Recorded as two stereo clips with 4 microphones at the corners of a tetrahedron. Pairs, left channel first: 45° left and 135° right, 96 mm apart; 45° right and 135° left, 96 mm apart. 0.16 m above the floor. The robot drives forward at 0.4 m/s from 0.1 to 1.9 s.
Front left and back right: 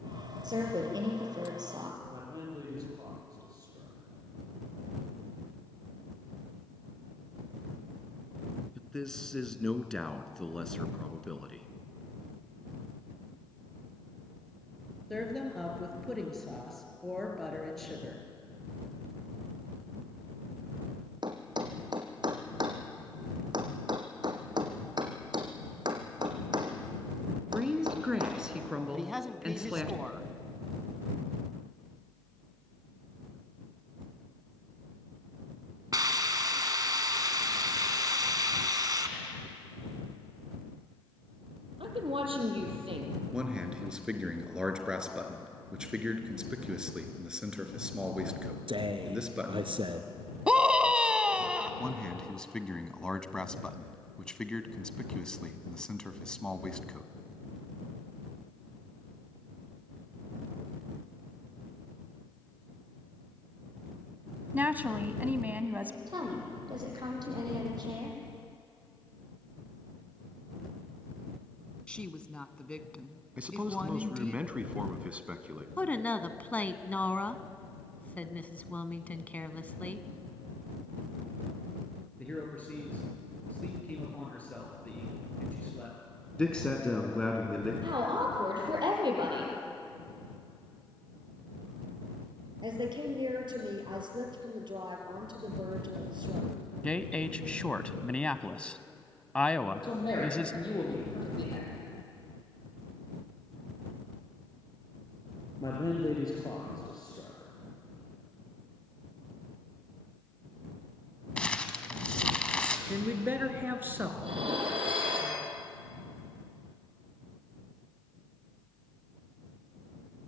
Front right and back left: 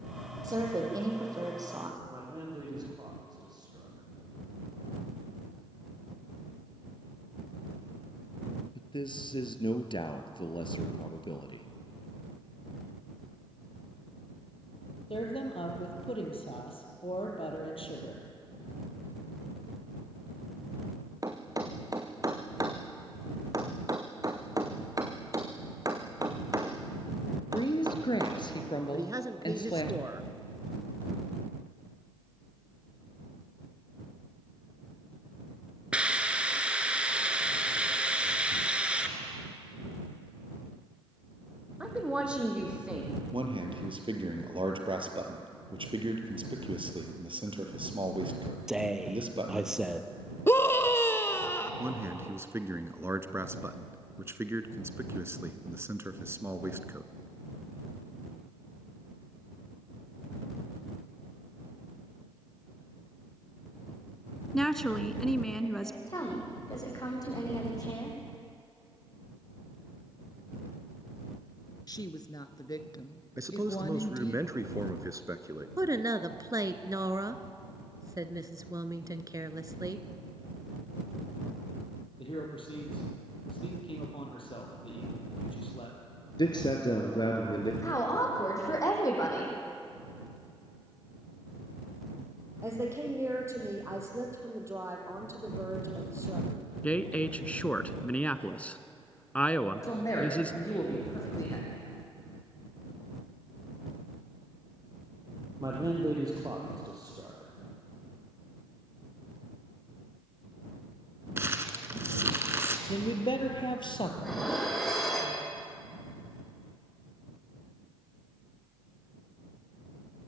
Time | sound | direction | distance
0.4 | a woman speaking | 175° right | 5 m
2.1 | a man speaking | straight behind | 6.5 m
8.8 | a man speaking | 40° right | 1.9 m
15.1 | a woman speaking | 45° right | 4 m
21.2 | a thud | 175° right | 2.5 m
27.5 | a woman speaking | 55° right | 2.5 m
28.9 | a man speaking | 140° left | 1.2 m
35.9 | a hiss | 150° right | 1.9 m
41.8 | a woman speaking | 145° right | 4.5 m
43.3 | a man speaking | 145° left | 3 m
48.7 | a man speaking | 140° right | 2.5 m
50.5 | a scream | 70° right | 1.1 m
51.8 | a man speaking | 120° left | 1.2 m
64.5 | a woman speaking | 120° right | 1.4 m
66.1 | a woman speaking | 95° right | 8 m
71.9 | a woman speaking | 30° right | 1.4 m
73.4 | a man speaking | 160° left | 1.4 m
75.8 | a woman speaking | 110° left | 1.3 m
82.2 | a man speaking | 30° right | 4 m
86.4 | a man speaking | 35° right | 2.5 m
87.8 | a woman speaking | 100° right | 6.5 m
92.6 | a woman speaking | 165° right | 5 m
96.8 | a woman speaking | 10° right | 1.0 m
99.8 | a man speaking | 10° left | 7 m
105.6 | a man speaking | 90° left | 3.5 m
111.4 | crumpling | 110° left | 1.8 m
112.9 | a man speaking | 70° right | 2.5 m
114.2 | dishes clattering | 135° right | 5 m